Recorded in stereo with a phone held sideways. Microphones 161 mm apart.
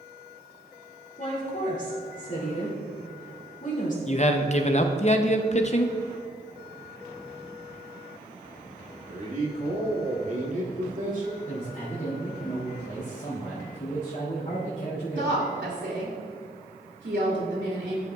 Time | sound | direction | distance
1.2 | a woman speaking | 50° left (ahead or behind) | 2 m
4.1 | a man speaking | 40° left (ahead or behind) | 0.5 m
9.1 | a man speaking | 50° right (ahead or behind) | 1.8 m
11.4 | a man speaking | 50° left (ahead or behind) | 2 m
15.2 | a woman speaking | 85° right | 2.5 m